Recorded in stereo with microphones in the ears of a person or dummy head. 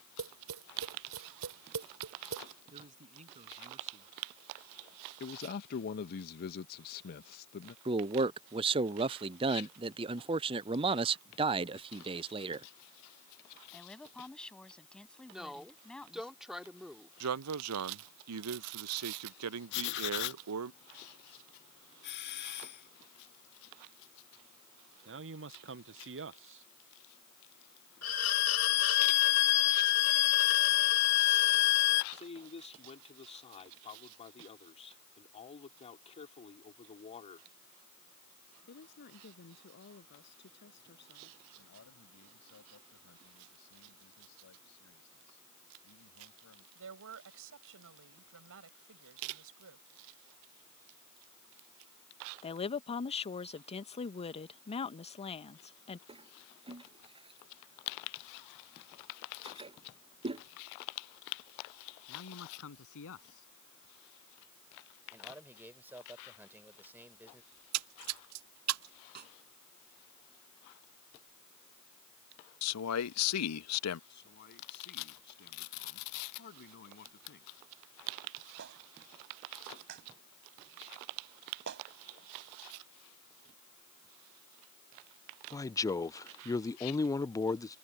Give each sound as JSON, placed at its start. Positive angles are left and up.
{"t": 0.2, "sound": "tapping", "side_deg": -80}
{"t": 2.7, "sound": "a man speaking", "side_deg": -30}
{"t": 5.2, "sound": "a man speaking", "side_deg": 45}
{"t": 7.8, "sound": "a man speaking", "side_deg": -20}
{"t": 13.7, "sound": "a woman speaking", "side_deg": 10}
{"t": 15.3, "sound": "a woman speaking", "side_deg": -10}
{"t": 17.2, "sound": "a man speaking", "side_deg": -85}
{"t": 19.7, "sound": "writing", "side_deg": 55}
{"t": 22.0, "sound": "a doorbell", "side_deg": 65}
{"t": 25.1, "sound": "a man speaking", "side_deg": -55}
{"t": 28.0, "sound": "a violin", "side_deg": 75}
{"t": 32.1, "sound": "a man speaking", "side_deg": 40}
{"t": 38.7, "sound": "a woman speaking", "side_deg": 60}
{"t": 41.6, "sound": "a man speaking", "side_deg": 80}
{"t": 46.8, "sound": "a woman speaking", "side_deg": -65}
{"t": 52.4, "sound": "a woman speaking", "side_deg": 35}
{"t": 56.1, "sound": "a toilet flushing", "side_deg": -20}
{"t": 62.1, "sound": "a man speaking", "side_deg": 75}
{"t": 65.1, "sound": "a man speaking", "side_deg": -15}
{"t": 67.5, "sound": "a splash", "side_deg": -70}
{"t": 69.2, "sound": "a snare drum", "side_deg": -45}
{"t": 72.6, "sound": "a man speaking", "side_deg": 85}
{"t": 74.1, "sound": "a man speaking", "side_deg": 60}
{"t": 78.6, "sound": "a clap", "side_deg": -50}
{"t": 85.5, "sound": "a man speaking", "side_deg": 20}